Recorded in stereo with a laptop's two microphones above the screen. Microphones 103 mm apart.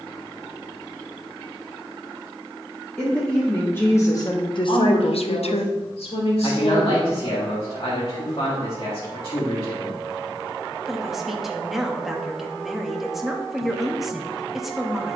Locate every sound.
3.0 s a woman speaking: 10° left (ahead or behind), 1.2 m; by 5.7 s 75° left (ahead or behind), 0.8 m
4.7 s a woman speaking: 75° left (ahead or behind), 2.5 m
6.4 s a man speaking: 55° left (ahead or behind), 1.8 m
10.9 s a woman speaking: 5° right (ahead or behind), 1.5 m